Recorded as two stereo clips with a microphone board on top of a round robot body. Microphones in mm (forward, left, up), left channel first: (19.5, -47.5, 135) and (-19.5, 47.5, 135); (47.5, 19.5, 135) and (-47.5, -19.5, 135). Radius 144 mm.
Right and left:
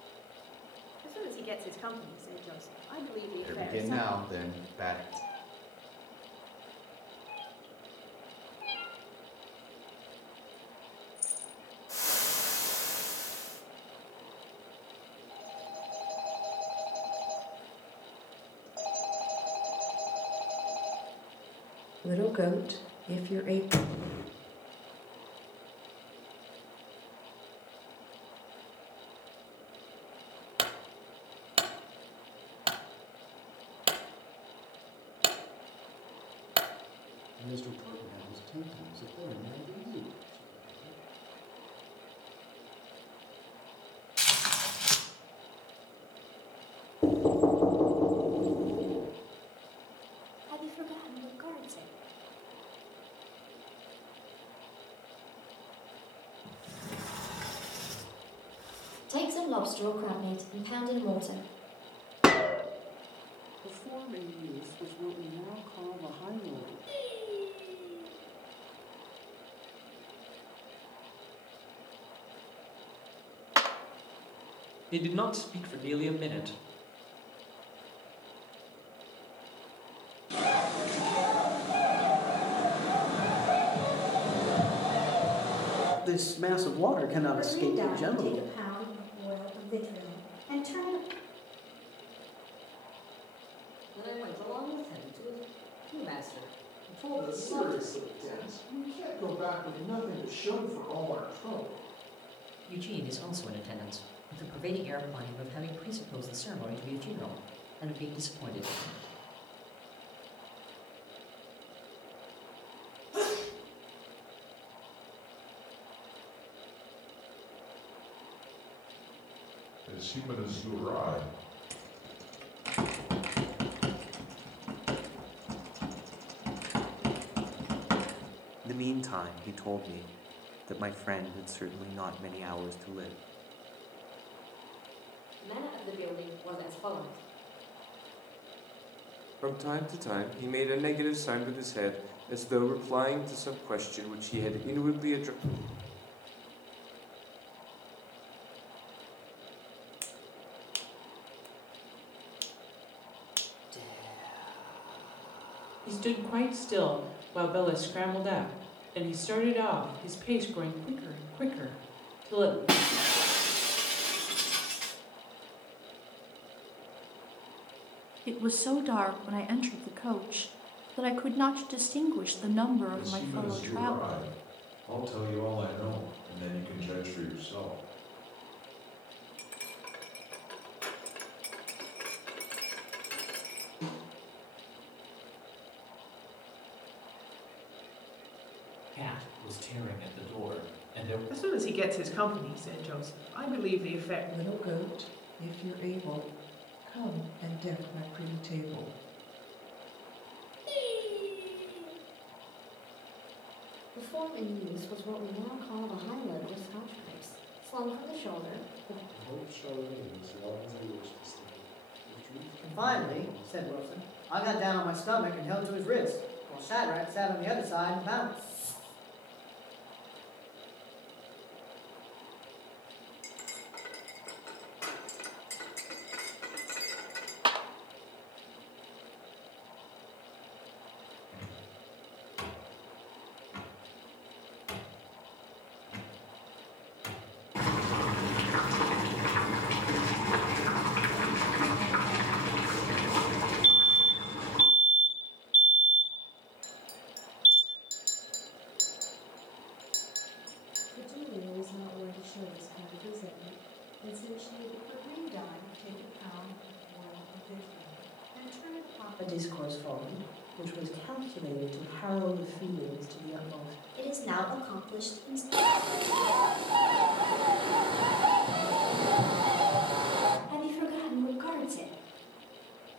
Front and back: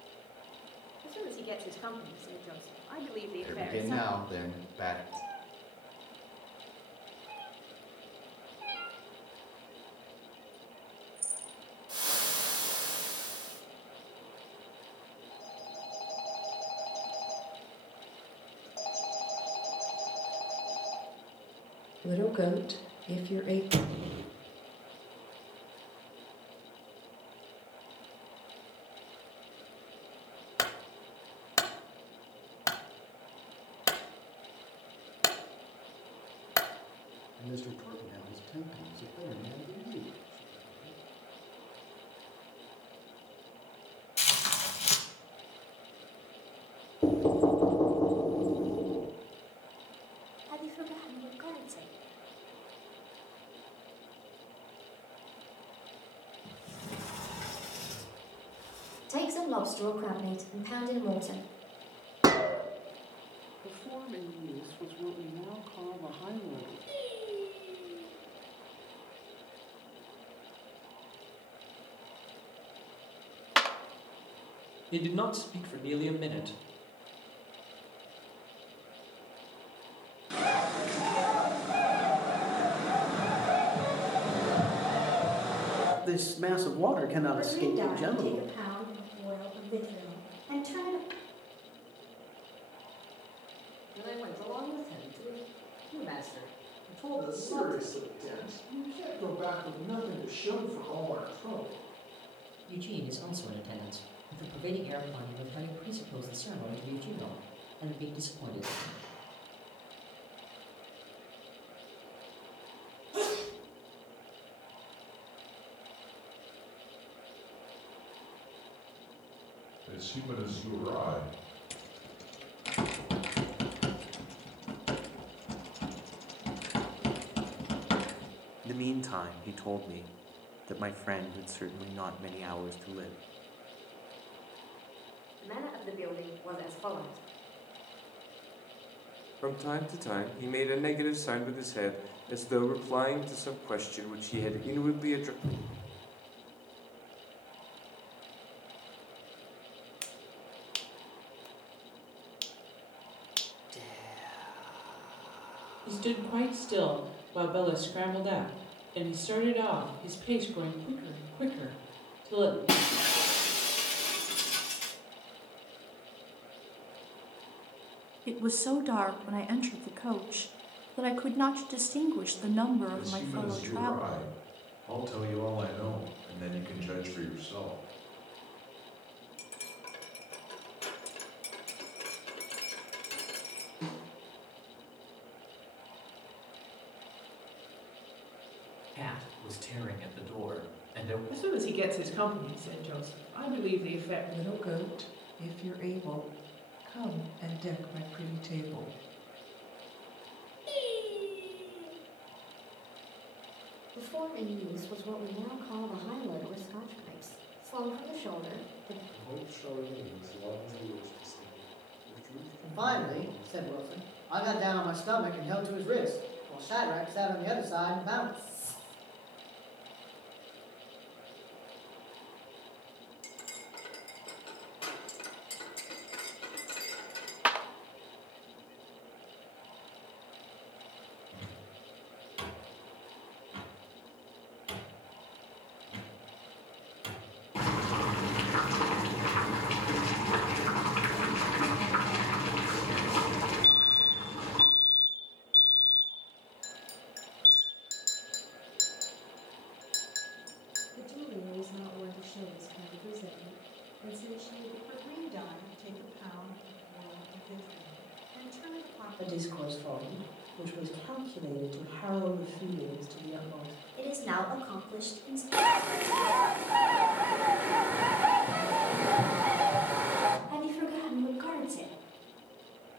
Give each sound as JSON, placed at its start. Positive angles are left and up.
{"t": 1.0, "sound": "a woman speaking", "azimuth_deg": 10, "distance_m": 1.8}
{"t": 3.4, "sound": "a man speaking", "azimuth_deg": 60, "distance_m": 1.9}
{"t": 5.1, "sound": "a cat meowing", "azimuth_deg": -90, "distance_m": 0.6}
{"t": 11.9, "sound": "frying", "azimuth_deg": -120, "distance_m": 2.0}
{"t": 15.3, "sound": "a phone ringing", "azimuth_deg": 35, "distance_m": 2.5}
{"t": 22.0, "sound": "a woman speaking", "azimuth_deg": 0, "distance_m": 1.9}
{"t": 23.7, "sound": "an explosion", "azimuth_deg": -135, "distance_m": 0.5}
{"t": 30.6, "sound": "a clunk", "azimuth_deg": 80, "distance_m": 0.8}
{"t": 37.4, "sound": "a man speaking", "azimuth_deg": 70, "distance_m": 2.5}
{"t": 44.2, "sound": "tearing paper", "azimuth_deg": 15, "distance_m": 1.1}
{"t": 47.0, "sound": "knocking", "azimuth_deg": -15, "distance_m": 0.9}
{"t": 50.5, "sound": "a woman speaking", "azimuth_deg": 150, "distance_m": 1.3}
{"t": 56.5, "sound": "a sliding door", "azimuth_deg": 25, "distance_m": 2.5}
{"t": 59.1, "sound": "a woman speaking", "azimuth_deg": -35, "distance_m": 2.5}
{"t": 62.2, "sound": "a gunshot", "azimuth_deg": -170, "distance_m": 1.0}
{"t": 63.6, "sound": "a woman speaking", "azimuth_deg": 140, "distance_m": 1.2}
{"t": 66.9, "sound": "singing", "azimuth_deg": -90, "distance_m": 4.5}
{"t": 73.6, "sound": "a clap", "azimuth_deg": 110, "distance_m": 1.1}
{"t": 74.9, "sound": "a man speaking", "azimuth_deg": 15, "distance_m": 2.0}
{"t": 80.3, "sound": "a bird", "azimuth_deg": -75, "distance_m": 3.0}
{"t": 86.0, "sound": "a man speaking", "azimuth_deg": -105, "distance_m": 1.4}
{"t": 87.4, "sound": "a woman speaking", "azimuth_deg": -115, "distance_m": 2.0}
{"t": 91.1, "sound": "tapping", "azimuth_deg": -20, "distance_m": 3.0}
{"t": 94.0, "sound": "a man speaking", "azimuth_deg": -25, "distance_m": 1.9}
{"t": 97.2, "sound": "a woman speaking", "azimuth_deg": -115, "distance_m": 4.0}
{"t": 102.7, "sound": "a man speaking", "azimuth_deg": -155, "distance_m": 2.5}
{"t": 108.6, "sound": "an explosion", "azimuth_deg": -60, "distance_m": 2.5}
{"t": 113.1, "sound": "a sneeze", "azimuth_deg": -120, "distance_m": 4.0}
{"t": 119.9, "sound": "a man speaking", "azimuth_deg": -145, "distance_m": 2.5}
{"t": 121.7, "sound": "a rattle", "azimuth_deg": 50, "distance_m": 1.2}
{"t": 128.6, "sound": "a man speaking", "azimuth_deg": 155, "distance_m": 0.9}
{"t": 135.4, "sound": "a woman speaking", "azimuth_deg": -40, "distance_m": 3.0}
{"t": 139.4, "sound": "a man speaking", "azimuth_deg": 70, "distance_m": 1.1}
{"t": 144.3, "sound": "a thud", "azimuth_deg": -60, "distance_m": 3.0}
{"t": 150.0, "sound": "a finger snap", "azimuth_deg": 90, "distance_m": 0.7}
{"t": 153.7, "sound": "whispering", "azimuth_deg": -60, "distance_m": 1.7}
{"t": 155.8, "sound": "a woman speaking", "azimuth_deg": -150, "distance_m": 1.9}
{"t": 162.7, "sound": "breaking glass", "azimuth_deg": 30, "distance_m": 2.0}
{"t": 168.3, "sound": "a woman speaking", "azimuth_deg": 165, "distance_m": 1.1}
{"t": 172.9, "sound": "a man speaking", "azimuth_deg": -70, "distance_m": 3.0}
{"t": 179.4, "sound": "cutlery clinking", "azimuth_deg": 10, "distance_m": 1.1}
{"t": 183.8, "sound": "a snare drum", "azimuth_deg": -60, "distance_m": 2.5}
{"t": 188.9, "sound": "a man speaking", "azimuth_deg": -70, "distance_m": 3.0}
{"t": 191.3, "sound": "a woman speaking", "azimuth_deg": -150, "distance_m": 3.0}
{"t": 194.3, "sound": "a woman speaking", "azimuth_deg": -65, "distance_m": 3.0}
{"t": 200.7, "sound": "singing", "azimuth_deg": 0, "distance_m": 3.0}
{"t": 203.9, "sound": "a woman speaking", "azimuth_deg": -100, "distance_m": 2.5}
{"t": 209.1, "sound": "a man speaking", "azimuth_deg": -35, "distance_m": 2.5}
{"t": 212.6, "sound": "a man speaking", "azimuth_deg": -130, "distance_m": 2.0}
{"t": 218.3, "sound": "a whoosh", "azimuth_deg": -45, "distance_m": 1.7}
{"t": 223.2, "sound": "cutlery clinking", "azimuth_deg": 0, "distance_m": 1.7}
{"t": 227.4, "sound": "a clap", "azimuth_deg": 130, "distance_m": 0.9}
{"t": 231.3, "sound": "a cupboard door", "azimuth_deg": -125, "distance_m": 2.0}
{"t": 237.6, "sound": "boiling", "azimuth_deg": 0, "distance_m": 2.0}
{"t": 243.6, "sound": "a fire alarm", "azimuth_deg": -35, "distance_m": 2.5}
{"t": 246.6, "sound": "a clink", "azimuth_deg": 85, "distance_m": 1.5}
{"t": 251.0, "sound": "a woman speaking", "azimuth_deg": -100, "distance_m": 4.0}
{"t": 254.9, "sound": "a woman speaking", "azimuth_deg": -105, "distance_m": 3.5}
{"t": 259.2, "sound": "a woman speaking", "azimuth_deg": -120, "distance_m": 3.0}
{"t": 264.0, "sound": "a woman speaking", "azimuth_deg": -90, "distance_m": 3.0}
{"t": 265.5, "sound": "a bird", "azimuth_deg": 130, "distance_m": 1.0}
{"t": 270.5, "sound": "a woman speaking", "azimuth_deg": -95, "distance_m": 4.0}